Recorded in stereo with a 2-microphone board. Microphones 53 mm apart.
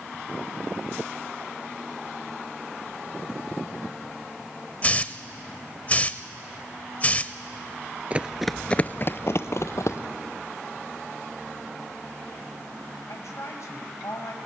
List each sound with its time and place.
4.8 s a hiss: 30° left (ahead or behind), 0.6 m
8.1 s running footsteps: 30° right (ahead or behind), 0.7 m; by 10.0 s 70° left (ahead or behind), 1.5 m
13.1 s a woman speaking: 75° left (ahead or behind), 3.5 m